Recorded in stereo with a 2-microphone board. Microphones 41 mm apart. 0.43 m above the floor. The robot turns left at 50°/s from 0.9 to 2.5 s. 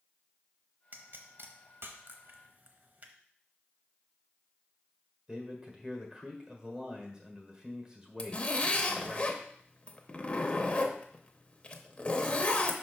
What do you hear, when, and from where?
0.9 s a pop: 55° right (ahead or behind), 0.8 m; by 3.1 s 45° right (ahead or behind), 0.8 m
5.3 s a man speaking: 20° right (ahead or behind), 1.4 m
8.2 s a zipper: 30° left (ahead or behind), 0.7 m